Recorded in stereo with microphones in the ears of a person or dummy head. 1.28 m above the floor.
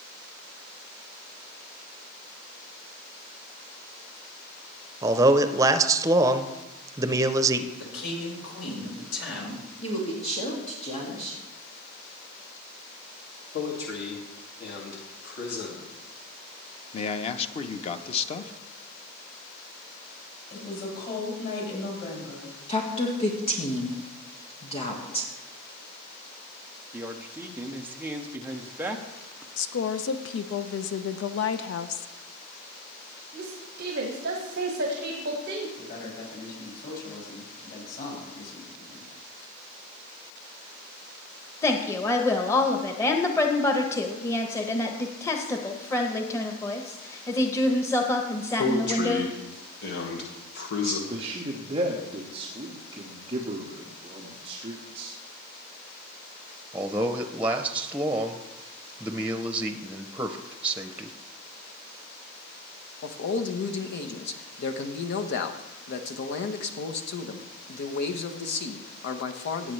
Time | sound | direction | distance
5.0 | a man speaking | 15° right (ahead or behind) | 0.6 m
7.8 | a man speaking | 85° left | 4.5 m
9.8 | a woman speaking | 30° left (ahead or behind) | 2.5 m
13.5 | a man speaking | 75° left (ahead or behind) | 2 m
16.9 | a man speaking | 40° left (ahead or behind) | 0.8 m
20.5 | a woman speaking | 55° left (ahead or behind) | 6 m
22.7 | a woman speaking | 30° left (ahead or behind) | 1.6 m
26.9 | a man speaking | 10° right (ahead or behind) | 0.8 m
29.6 | a woman speaking | 65° left (ahead or behind) | 0.7 m
33.3 | a woman speaking | 60° right (ahead or behind) | 1.5 m
35.8 | a man speaking | 60° left (ahead or behind) | 6.5 m
41.6 | a woman speaking | 20° left (ahead or behind) | 0.9 m
48.6 | a man speaking | 50° left (ahead or behind) | 1.5 m
51.1 | a man speaking | 30° right (ahead or behind) | 1.0 m
56.7 | a man speaking | 5° right (ahead or behind) | 0.6 m
63.0 | a man speaking | 60° left (ahead or behind) | 1.0 m